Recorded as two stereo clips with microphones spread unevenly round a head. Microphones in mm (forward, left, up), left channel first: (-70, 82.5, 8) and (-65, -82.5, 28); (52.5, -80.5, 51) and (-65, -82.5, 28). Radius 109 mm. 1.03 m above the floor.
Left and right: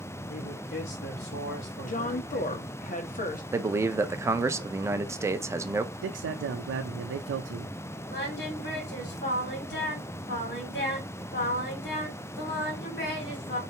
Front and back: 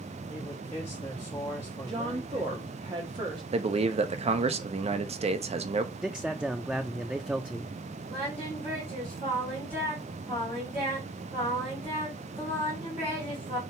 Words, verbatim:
He will kiss their sores for John Thorpe, head first. They believe that the Congress of the United States has no... Dick sat down gladly, and they fell to. London Bridge is falling down, falling down, falling down. The London Bridge is falling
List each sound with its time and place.
0.3 s a man speaking: 75° left, 1.8 m
1.9 s a woman speaking: 125° left, 1.3 m
3.5 s a man speaking: 165° right, 0.7 m
6.0 s a man speaking: 100° right, 0.5 m
8.1 s singing: 100° left, 2 m